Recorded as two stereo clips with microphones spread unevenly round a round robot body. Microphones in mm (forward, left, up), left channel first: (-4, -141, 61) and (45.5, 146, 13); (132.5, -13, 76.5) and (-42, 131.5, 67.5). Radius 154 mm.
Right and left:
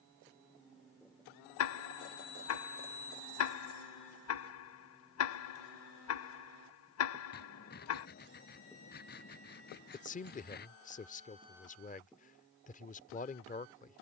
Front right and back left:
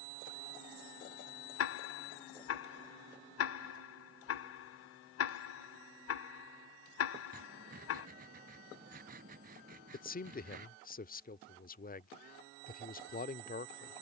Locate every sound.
1.6 s ticking: 55° right
7.3 s writing: 160° right
9.9 s a man speaking: 40° right